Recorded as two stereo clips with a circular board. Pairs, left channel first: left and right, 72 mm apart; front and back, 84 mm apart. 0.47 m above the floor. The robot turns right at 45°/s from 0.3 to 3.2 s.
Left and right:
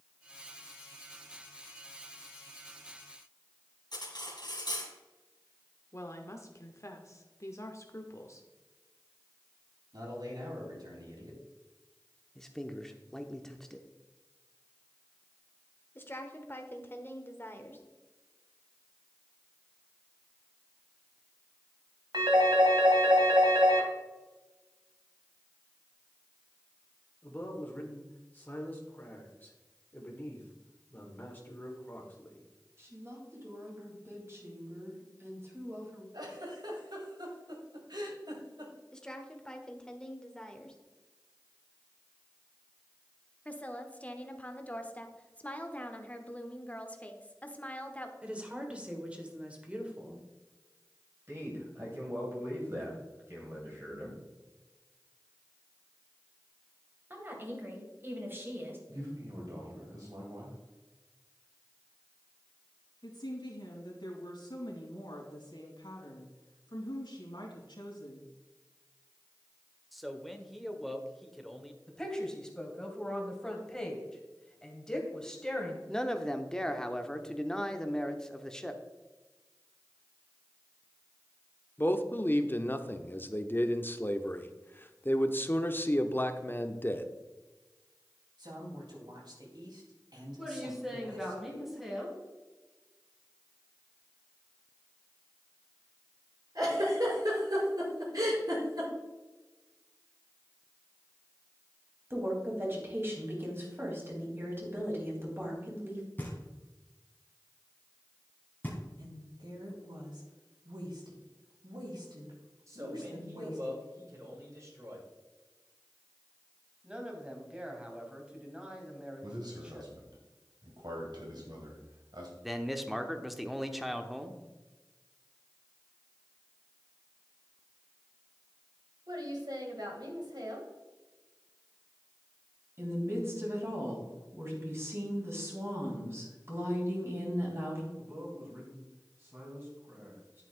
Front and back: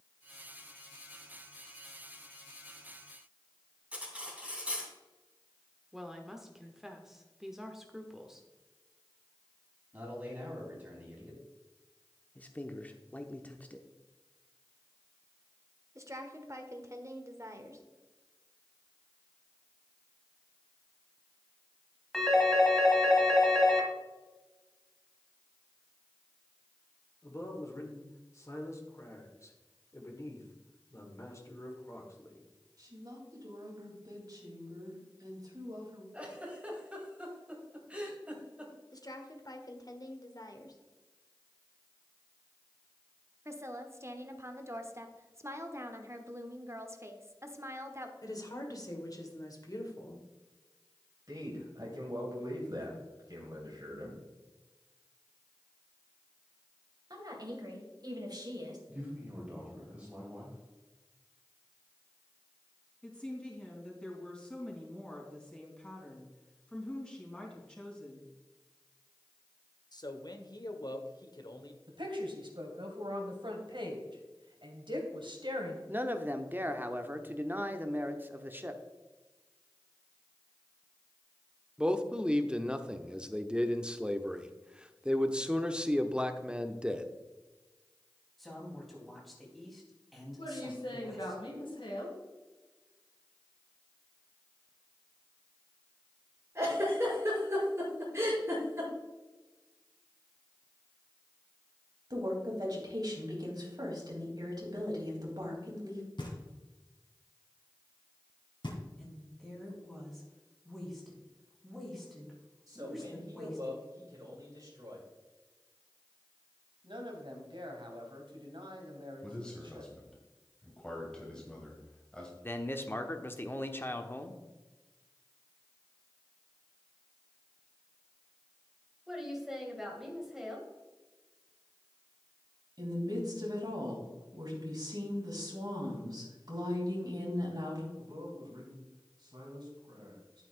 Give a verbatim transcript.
Well, I must confess, these are scruples. Not a late hour, returned the idiot. His fingers lightly touched it. Distracted by contending desires. Above was written Silas Craggs, and beneath, the Master of Croxley. She locked the door of her bedchamber and threw off her... Distracted by contending desires. Priscilla, standing upon the doorstep, smiled down on her blooming girl's face, a smile that... It is hard to say which is the most beautiful. Indeed, I can well believe that, Gimlet assured him. I'm not angry, even if she is. Give me your daughter as my wife. It seemed to him that there were so many more of the same pattern, from whom she might have chosen. So when he awoke, he could only... The pictures he spoke of were on the front page, and Dick was staring. None of them dare, however, to deny the merits of the ship. Both believed in nothing as they did in slavery. They would sooner see a black man dead. Some were to watch the east and the south. What are you saying about me, Miss Hale? The work of vegetation begins first in the irritability of the bark and leaf. And there it was, wasted, wasted. So when he awoke, he could only destroy. None of them dare, however, to deny the merits of the ship. What is her husband? Inquired Teddy's mother. As then Miss Margaret was the only child home? What are you saying about me, Miss Hale? In the midst of it all were to be seen the swans gliding in and out. Above was written Silas Craggs.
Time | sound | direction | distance
3.9 | cutlery clinking | 105° left | 3 m
5.9 | a woman speaking | 95° left | 0.9 m
9.9 | a man speaking | 110° right | 4 m
12.3 | a man speaking | 15° left | 0.7 m
15.9 | a woman speaking | 140° left | 1.3 m
22.1 | a phone ringing | 85° right | 2 m
27.2 | a man speaking | 35° left | 1.7 m
32.8 | a woman speaking | 140° right | 3.5 m
36.1 | a giggle | 105° right | 2 m
38.9 | a woman speaking | 10° left | 1.4 m
43.5 | a woman speaking | 150° left | 1.0 m
48.2 | a woman speaking | 20° right | 1.8 m
51.3 | a man speaking | 140° right | 2.5 m
57.1 | a woman speaking | 150° right | 2.5 m
58.9 | a man speaking | 110° right | 2.5 m
63.0 | a woman speaking | 80° left | 3.5 m
69.9 | a man speaking | straight ahead | 1.2 m
71.9 | a woman speaking | 170° left | 2 m
75.9 | a man speaking | 160° left | 0.8 m
81.8 | a man speaking | 110° left | 0.8 m
88.4 | a man speaking | 90° right | 4 m
90.4 | a woman speaking | 5° right | 3.5 m
96.5 | a giggle | 125° right | 5 m
102.1 | a woman speaking | 145° right | 3.5 m
106.2 | knocking | 25° left | 2.5 m
109.0 | a woman speaking | 90° right | 4.5 m
112.7 | a man speaking | 135° right | 5 m
116.8 | a man speaking | 165° right | 2.5 m
119.2 | a man speaking | 80° right | 1.9 m
122.4 | a man speaking | 5° right | 0.9 m
129.1 | a woman speaking | 95° right | 3 m
132.8 | a woman speaking | 145° right | 3.5 m
138.0 | a man speaking | 150° right | 4.5 m